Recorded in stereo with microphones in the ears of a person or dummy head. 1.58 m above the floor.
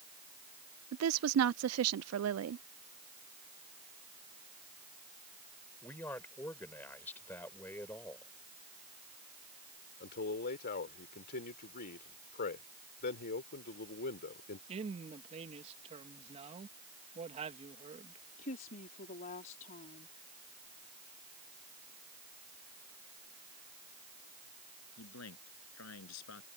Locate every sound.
0.9 s a woman speaking: 85° right
5.8 s a man speaking: 10° left (ahead or behind)
10.0 s a man speaking: 55° left (ahead or behind)
14.7 s a woman speaking: 35° right (ahead or behind)
18.4 s a woman speaking: 45° left (ahead or behind)
25.0 s a man speaking: 80° left